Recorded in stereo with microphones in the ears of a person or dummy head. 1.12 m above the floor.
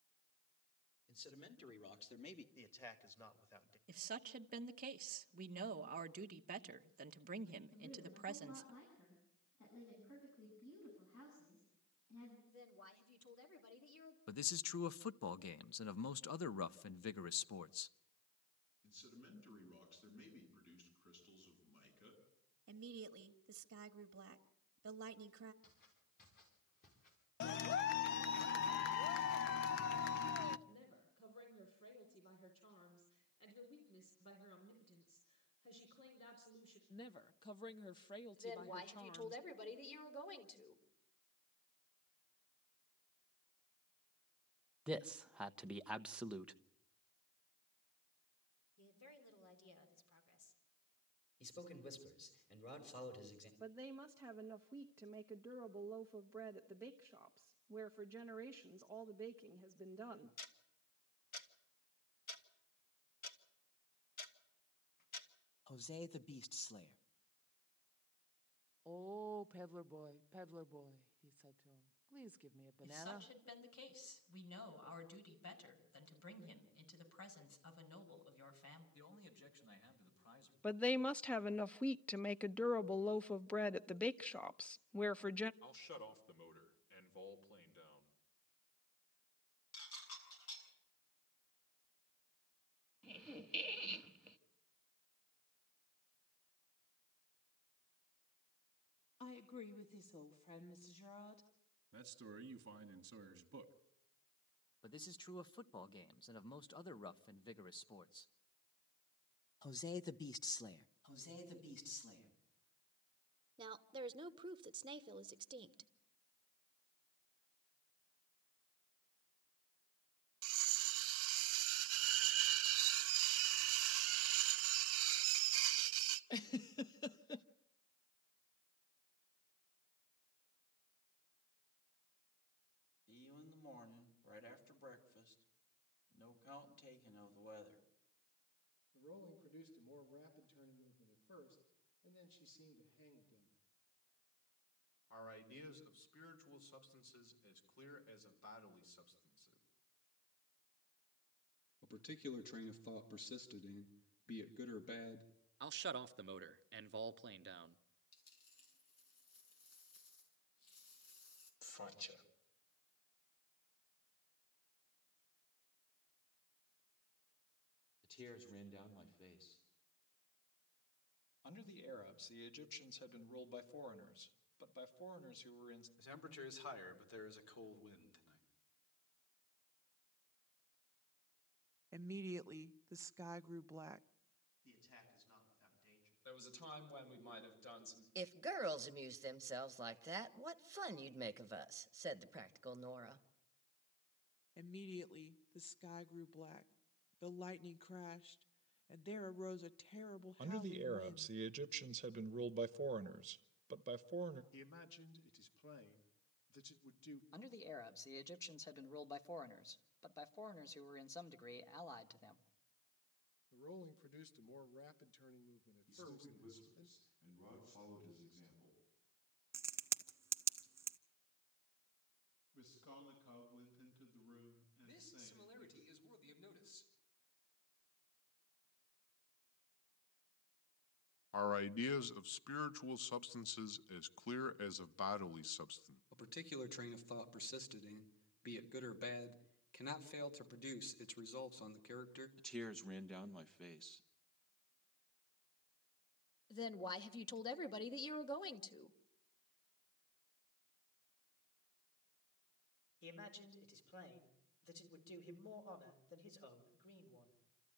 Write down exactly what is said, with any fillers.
In sedimentary rocks, there may be... The attack is not without danger. If such had been the case, we know our duty better than to bring him into the presence... Like her, that live in perfectly beautiful houses, and have... Then why have you told everybody that you're... But this is true of football games and of most other rough and vigorous sports. In sedimentary rocks, there may be produced crystals of mica. Immediately, the sky grew black. The lightning cracked. Covering her frailty by her charms, and her weakness by her omnipotence, has she claimed absolution. Never covering her frailty then by her charms. Then why have you told everybody that you were going to? This had to be absolute. You had very little idea of his progress. He spoke in whispers, and Rod followed his example. But they must have enough wheat to make a durable loaf of bread at the bake shops, where for generations all the baking has been done. Jose the Beast Slayer. Oh, peddler boy, peddler boy, he said to him, please give me a banana. If such had been the case, we know our duty better than to bring him into the presence of a noble of your family. The only objection I have to the prize... But they must have enough wheat to make a durable loaf of bread at the bake shops, where for gen... I'll shut off the motor and vol plane down. I agree with this old friend, Mister Gerard. That story you find in Sawyer's book. But this is true of football games and of most other rough and vigorous sports. Jose the Beast Slayer. Jose the Beast Slayer. Now, there is no proof that Snæfell is extinct. See you in the morning, right after breakfast. No count taken of the weather. The rolling produced a more rapid turning movement at first, and then she seemed to hang dimly. Our ideas of spiritual substances as clear as a bodily substance. A particular train of thought persisted in, be it good or bad. I'll shut off the motor and vol plane down. Faccia. The tears ran down my face. Under the Arabs, the Egyptians had been ruled by foreigners, but by foreigners who were in... The temperature is higher, but there is a cold wind tonight. Immediately, the sky grew black. The attack is not without danger. There was a time when we might have done some... If girls amused themselves like that, what fun you'd make of us, said the practical Nora. Immediately, the sky grew black. The lightning crashed, and there arose a terrible howling wind. Under the Arabs, the Egyptians had been ruled by foreigners, but by foreigners... He imagined, it is plain, that it would do... Under the Arabs, the Egyptians had been ruled by foreigners, but by foreigners who were in some degree allied to them. The rolling produced a more rapid turning movement at he first. Spoke in whispers, and Rod followed his example. Raskolnikov went into the room and This sang. Similarity is worthy of notice. Our ideas of spiritual substances as clear as of bodily substance. A particular train of thought persisted in, be it good or bad, cannot fail to produce its results on the character. The tears ran down my face. Then why have you told everybody that you were going to? He imagined, it is plain, that it would do him more honor than his own green one.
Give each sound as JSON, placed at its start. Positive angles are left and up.
{"t": 1.1, "sound": "a man speaking", "side_deg": 30, "distance_m": 2.5}
{"t": 2.5, "sound": "a man speaking", "side_deg": 20, "distance_m": 1.8}
{"t": 3.9, "sound": "a woman speaking", "side_deg": -45, "distance_m": 0.9}
{"t": 7.7, "sound": "a woman speaking", "side_deg": 75, "distance_m": 9.0}
{"t": 12.5, "sound": "a woman speaking", "side_deg": 70, "distance_m": 2.5}
{"t": 14.3, "sound": "a man speaking", "side_deg": 80, "distance_m": 0.6}
{"t": 18.8, "sound": "a man speaking", "side_deg": 65, "distance_m": 9.0}
{"t": 22.7, "sound": "a woman speaking", "side_deg": -65, "distance_m": 1.3}
{"t": 25.6, "sound": "footsteps", "side_deg": 50, "distance_m": 7.0}
{"t": 27.4, "sound": "a clap", "side_deg": 55, "distance_m": 0.7}
{"t": 30.7, "sound": "a woman speaking", "side_deg": 30, "distance_m": 4.0}
{"t": 36.9, "sound": "a woman speaking", "side_deg": 25, "distance_m": 0.7}
{"t": 38.4, "sound": "a woman speaking", "side_deg": 40, "distance_m": 3.5}
{"t": 44.9, "sound": "a man speaking", "side_deg": -5, "distance_m": 0.8}
{"t": 48.8, "sound": "a woman speaking", "side_deg": 85, "distance_m": 3.5}
{"t": 51.4, "sound": "a man speaking", "side_deg": 45, "distance_m": 4.0}
{"t": 53.6, "sound": "a woman speaking", "side_deg": -10, "distance_m": 0.9}
{"t": 60.4, "sound": "ticking", "side_deg": 45, "distance_m": 1.2}
{"t": 65.7, "sound": "a man speaking", "side_deg": 25, "distance_m": 0.6}
{"t": 68.8, "sound": "a woman speaking", "side_deg": -5, "distance_m": 0.6}
{"t": 72.8, "sound": "a woman speaking", "side_deg": 90, "distance_m": 5.0}
{"t": 78.9, "sound": "a man speaking", "side_deg": 80, "distance_m": 5.0}
{"t": 80.6, "sound": "a woman speaking", "side_deg": 10, "distance_m": 0.5}
{"t": 85.6, "sound": "a man speaking", "side_deg": 55, "distance_m": 2.5}
{"t": 89.7, "sound": "dishes clattering", "side_deg": 80, "distance_m": 7.5}
{"t": 93.0, "sound": "a squeak", "side_deg": 0, "distance_m": 1.3}
{"t": 99.2, "sound": "a woman speaking", "side_deg": 35, "distance_m": 1.5}
{"t": 101.9, "sound": "a man speaking", "side_deg": -60, "distance_m": 1.4}
{"t": 104.8, "sound": "a man speaking", "side_deg": 20, "distance_m": 0.8}
{"t": 109.6, "sound": "a man speaking", "side_deg": 20, "distance_m": 0.6}
{"t": 111.0, "sound": "a man speaking", "side_deg": 75, "distance_m": 6.5}
{"t": 113.6, "sound": "a woman speaking", "side_deg": -25, "distance_m": 0.9}
{"t": 120.4, "sound": "cutlery clinking", "side_deg": -80, "distance_m": 0.9}
{"t": 126.3, "sound": "a giggle", "side_deg": 25, "distance_m": 0.7}
{"t": 133.1, "sound": "a man speaking", "side_deg": 60, "distance_m": 3.5}
{"t": 138.9, "sound": "a man speaking", "side_deg": 70, "distance_m": 3.0}
{"t": 145.1, "sound": "a man speaking", "side_deg": 70, "distance_m": 4.0}
{"t": 151.8, "sound": "a man speaking", "side_deg": 45, "distance_m": 1.6}
{"t": 155.6, "sound": "a man speaking", "side_deg": -50, "distance_m": 0.7}
{"t": 158.1, "sound": "a dropped coin", "side_deg": 80, "distance_m": 4.5}
{"t": 161.6, "sound": "a man speaking", "side_deg": 75, "distance_m": 4.0}
{"t": 168.0, "sound": "a man speaking", "side_deg": 30, "distance_m": 2.5}
{"t": 171.4, "sound": "a man speaking", "side_deg": 55, "distance_m": 2.0}
{"t": 176.0, "sound": "a man speaking", "side_deg": 80, "distance_m": 3.0}
{"t": 181.9, "sound": "a woman speaking", "side_deg": -15, "distance_m": 0.5}
{"t": 184.6, "sound": "a man speaking", "side_deg": 80, "distance_m": 10.0}
{"t": 186.2, "sound": "a man speaking", "side_deg": 75, "distance_m": 6.5}
{"t": 188.2, "sound": "a woman speaking", "side_deg": -15, "distance_m": 1.0}
{"t": 194.6, "sound": "a woman speaking", "side_deg": 25, "distance_m": 0.6}
{"t": 200.4, "sound": "a man speaking", "side_deg": -35, "distance_m": 0.8}
{"t": 204.5, "sound": "a man speaking", "side_deg": 65, "distance_m": 1.8}
{"t": 207.3, "sound": "a man speaking", "side_deg": 20, "distance_m": 1.2}
{"t": 213.5, "sound": "a man speaking", "side_deg": 65, "distance_m": 1.2}
{"t": 215.9, "sound": "a man speaking", "side_deg": 80, "distance_m": 8.0}
{"t": 219.5, "sound": "a crack", "side_deg": -15, "distance_m": 0.5}
{"t": 222.5, "sound": "a man speaking", "side_deg": 75, "distance_m": 5.0}
{"t": 224.8, "sound": "a man speaking", "side_deg": 80, "distance_m": 5.0}
{"t": 231.3, "sound": "a man speaking", "side_deg": 80, "distance_m": 0.8}
{"t": 236.1, "sound": "a man speaking", "side_deg": 45, "distance_m": 1.8}
{"t": 242.4, "sound": "a man speaking", "side_deg": 5, "distance_m": 1.1}
{"t": 246.5, "sound": "a woman speaking", "side_deg": 25, "distance_m": 1.0}
{"t": 253.0, "sound": "a man speaking", "side_deg": 65, "distance_m": 4.0}